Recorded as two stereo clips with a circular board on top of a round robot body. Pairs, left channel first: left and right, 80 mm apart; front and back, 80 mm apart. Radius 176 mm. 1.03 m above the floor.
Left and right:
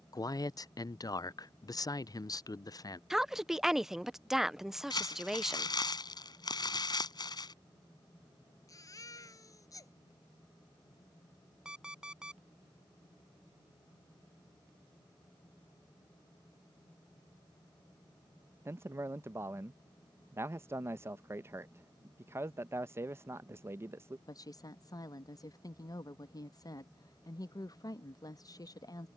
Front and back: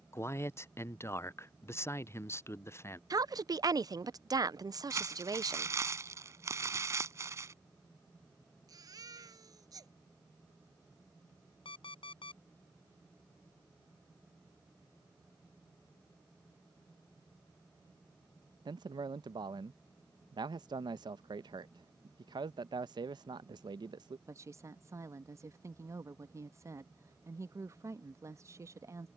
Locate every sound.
0.1 s a man speaking: 55° left
3.1 s a woman speaking: 175° right
4.9 s crumpling: 125° left
8.7 s a baby crying: 140° left
11.7 s an alarm clock: 10° right
18.6 s a man speaking: 150° right
24.3 s a woman speaking: 130° left